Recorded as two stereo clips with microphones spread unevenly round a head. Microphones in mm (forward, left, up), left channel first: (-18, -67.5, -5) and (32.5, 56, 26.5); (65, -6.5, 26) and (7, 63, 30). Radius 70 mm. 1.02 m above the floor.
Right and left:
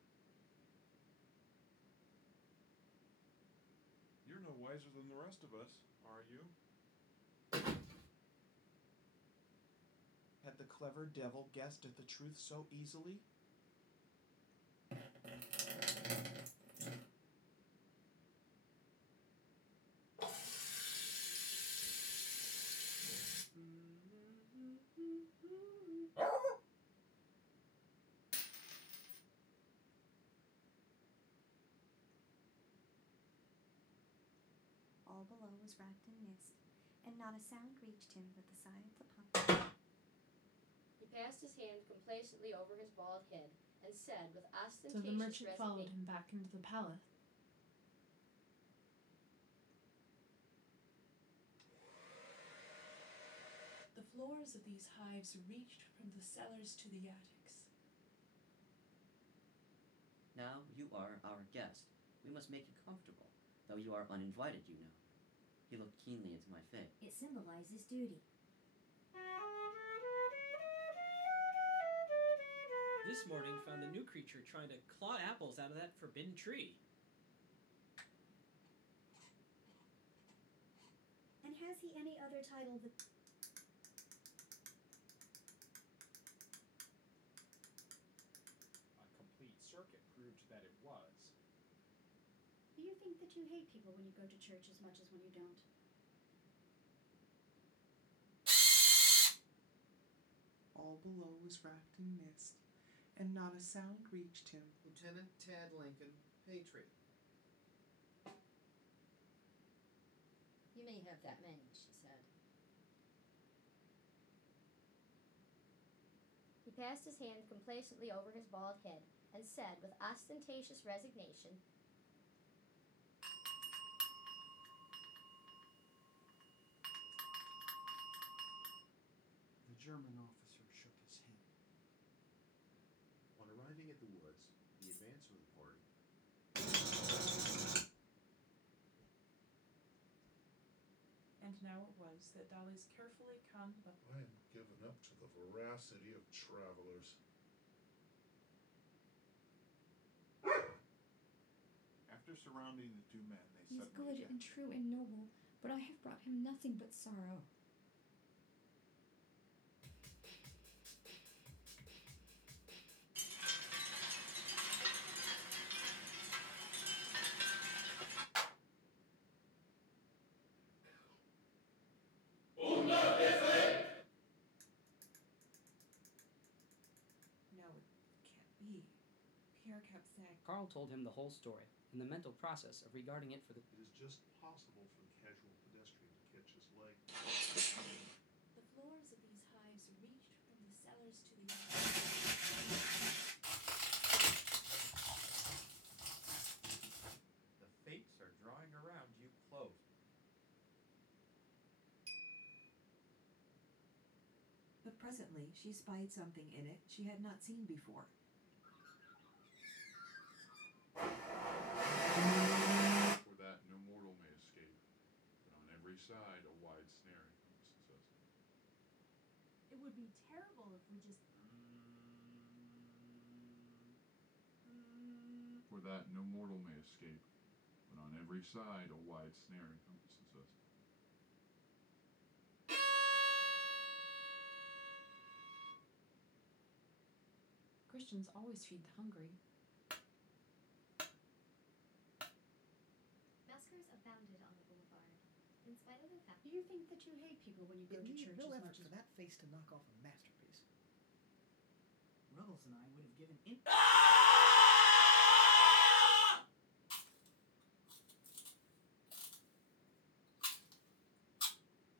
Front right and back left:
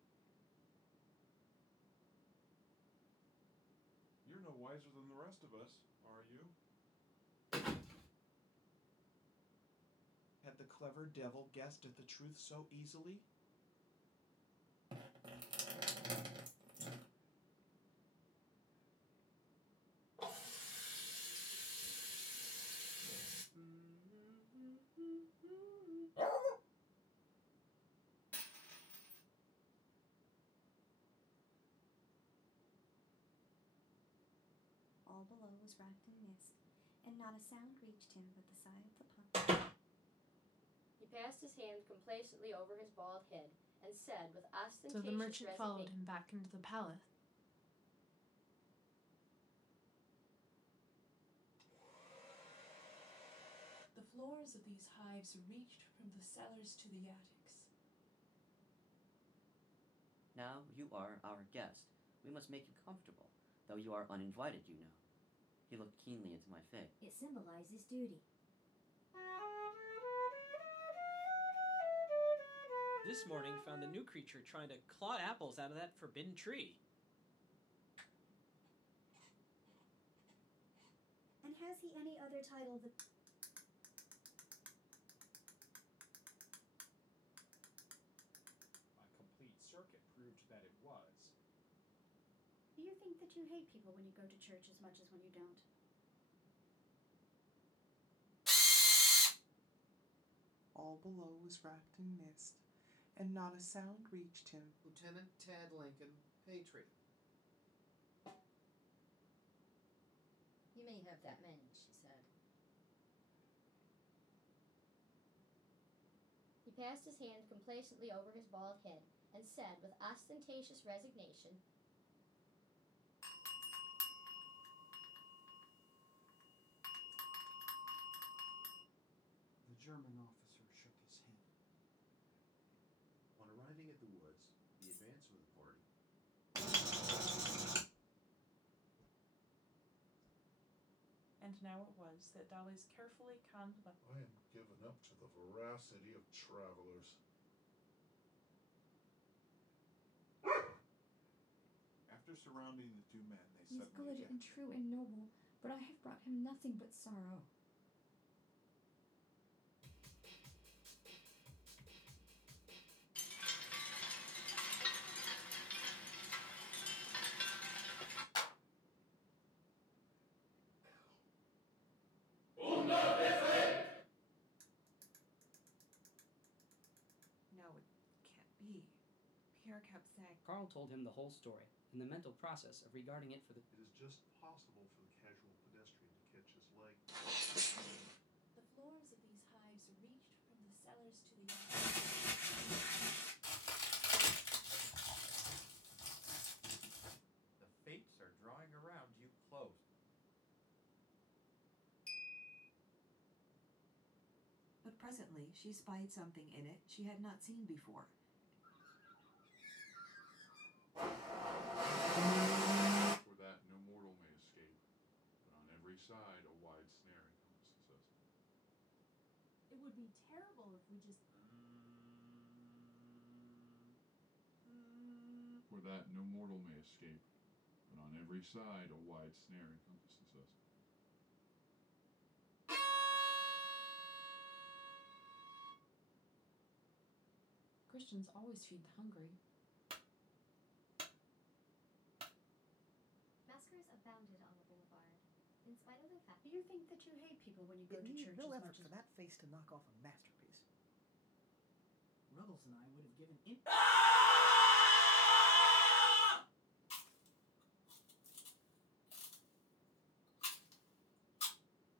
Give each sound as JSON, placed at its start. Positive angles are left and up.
{"t": 4.2, "sound": "a man speaking", "azimuth_deg": -105, "distance_m": 0.7}
{"t": 7.5, "sound": "a thud", "azimuth_deg": 45, "distance_m": 0.8}
{"t": 10.4, "sound": "a man speaking", "azimuth_deg": -60, "distance_m": 0.6}
{"t": 14.9, "sound": "dripping", "azimuth_deg": 100, "distance_m": 0.9}
{"t": 20.2, "sound": "a running tap", "azimuth_deg": -140, "distance_m": 0.7}
{"t": 23.5, "sound": "singing", "azimuth_deg": 115, "distance_m": 0.6}
{"t": 26.2, "sound": "a dog barking", "azimuth_deg": -20, "distance_m": 1.3}
{"t": 28.3, "sound": "a dropped coin", "azimuth_deg": -130, "distance_m": 0.7}
{"t": 35.1, "sound": "a woman speaking", "azimuth_deg": -20, "distance_m": 0.8}
{"t": 39.3, "sound": "a door slam", "azimuth_deg": 175, "distance_m": 0.7}
{"t": 41.0, "sound": "a woman speaking", "azimuth_deg": 60, "distance_m": 1.0}
{"t": 44.9, "sound": "a woman speaking", "azimuth_deg": 40, "distance_m": 0.6}
{"t": 51.6, "sound": "a hair dryer", "azimuth_deg": -105, "distance_m": 1.5}
{"t": 54.0, "sound": "a woman speaking", "azimuth_deg": -95, "distance_m": 1.2}
{"t": 60.4, "sound": "a man speaking", "azimuth_deg": 55, "distance_m": 0.7}
{"t": 67.0, "sound": "a woman speaking", "azimuth_deg": -100, "distance_m": 1.4}
{"t": 69.1, "sound": "a flute", "azimuth_deg": -100, "distance_m": 0.7}
{"t": 73.0, "sound": "a man speaking", "azimuth_deg": 45, "distance_m": 0.5}
{"t": 78.0, "sound": "a squeak", "azimuth_deg": 180, "distance_m": 0.6}
{"t": 81.4, "sound": "a woman speaking", "azimuth_deg": 100, "distance_m": 0.8}
{"t": 83.0, "sound": "cutlery clinking", "azimuth_deg": 55, "distance_m": 0.6}
{"t": 89.0, "sound": "a man speaking", "azimuth_deg": -25, "distance_m": 0.7}
{"t": 92.8, "sound": "a woman speaking", "azimuth_deg": 70, "distance_m": 0.8}
{"t": 98.5, "sound": "a drill", "azimuth_deg": 35, "distance_m": 0.8}
{"t": 100.8, "sound": "a woman speaking", "azimuth_deg": 70, "distance_m": 0.8}
{"t": 104.8, "sound": "a man speaking", "azimuth_deg": 80, "distance_m": 0.8}
{"t": 108.3, "sound": "a snare drum", "azimuth_deg": -35, "distance_m": 1.2}
{"t": 110.8, "sound": "a woman speaking", "azimuth_deg": -95, "distance_m": 0.8}
{"t": 116.7, "sound": "a woman speaking", "azimuth_deg": 180, "distance_m": 0.5}
{"t": 123.2, "sound": "a doorbell", "azimuth_deg": -30, "distance_m": 0.8}
{"t": 129.6, "sound": "a man speaking", "azimuth_deg": -105, "distance_m": 0.7}
{"t": 133.4, "sound": "a man speaking", "azimuth_deg": -165, "distance_m": 0.7}
{"t": 134.8, "sound": "cutlery clinking", "azimuth_deg": -60, "distance_m": 0.7}
{"t": 136.6, "sound": "writing", "azimuth_deg": 80, "distance_m": 1.0}
{"t": 137.9, "sound": "a whoosh", "azimuth_deg": 110, "distance_m": 0.9}
{"t": 141.4, "sound": "a woman speaking", "azimuth_deg": 50, "distance_m": 1.1}
{"t": 144.0, "sound": "a man speaking", "azimuth_deg": -105, "distance_m": 1.1}
{"t": 150.4, "sound": "a dog barking", "azimuth_deg": 170, "distance_m": 1.1}
{"t": 152.1, "sound": "a man speaking", "azimuth_deg": -50, "distance_m": 0.8}
{"t": 153.7, "sound": "a woman speaking", "azimuth_deg": -110, "distance_m": 0.6}
{"t": 159.8, "sound": "a snare drum", "azimuth_deg": 170, "distance_m": 1.0}
{"t": 163.2, "sound": "a chime", "azimuth_deg": -20, "distance_m": 0.5}
{"t": 168.3, "sound": "a clap", "azimuth_deg": -20, "distance_m": 1.4}
{"t": 170.8, "sound": "whispering", "azimuth_deg": 70, "distance_m": 1.0}
{"t": 172.6, "sound": "a shout", "azimuth_deg": -115, "distance_m": 1.1}
{"t": 174.6, "sound": "cutlery clinking", "azimuth_deg": 115, "distance_m": 0.9}
{"t": 177.5, "sound": "a woman speaking", "azimuth_deg": 60, "distance_m": 0.7}
{"t": 180.4, "sound": "a man speaking", "azimuth_deg": -65, "distance_m": 0.5}
{"t": 183.7, "sound": "a man speaking", "azimuth_deg": -115, "distance_m": 1.3}
{"t": 187.1, "sound": "a sneeze", "azimuth_deg": 100, "distance_m": 0.8}
{"t": 188.6, "sound": "a woman speaking", "azimuth_deg": -100, "distance_m": 1.0}
{"t": 191.5, "sound": "crumpling", "azimuth_deg": -5, "distance_m": 1.0}
{"t": 193.4, "sound": "a crack", "azimuth_deg": -5, "distance_m": 1.3}
{"t": 197.6, "sound": "a man speaking", "azimuth_deg": -10, "distance_m": 0.8}
{"t": 202.1, "sound": "a clink", "azimuth_deg": 30, "distance_m": 0.8}
{"t": 204.8, "sound": "a woman speaking", "azimuth_deg": 50, "distance_m": 1.2}
{"t": 208.6, "sound": "a bird", "azimuth_deg": -60, "distance_m": 0.5}
{"t": 210.9, "sound": "a blender", "azimuth_deg": 175, "distance_m": 1.1}
{"t": 213.2, "sound": "a man speaking", "azimuth_deg": -90, "distance_m": 1.0}
{"t": 219.7, "sound": "a woman speaking", "azimuth_deg": -25, "distance_m": 1.5}
{"t": 221.3, "sound": "singing", "azimuth_deg": 95, "distance_m": 1.1}
{"t": 225.7, "sound": "a man speaking", "azimuth_deg": 165, "distance_m": 1.3}
{"t": 232.7, "sound": "a violin", "azimuth_deg": 70, "distance_m": 1.5}
{"t": 237.9, "sound": "a woman speaking", "azimuth_deg": -35, "distance_m": 0.8}
{"t": 239.9, "sound": "a clunk", "azimuth_deg": 155, "distance_m": 0.7}
{"t": 243.5, "sound": "a woman speaking", "azimuth_deg": -110, "distance_m": 1.3}
{"t": 246.4, "sound": "a woman speaking", "azimuth_deg": 15, "distance_m": 1.1}
{"t": 247.9, "sound": "a man speaking", "azimuth_deg": 70, "distance_m": 0.5}
{"t": 252.3, "sound": "a man speaking", "azimuth_deg": -25, "distance_m": 1.5}
{"t": 253.7, "sound": "a scream", "azimuth_deg": -120, "distance_m": 1.0}
{"t": 256.9, "sound": "chewing", "azimuth_deg": -55, "distance_m": 1.0}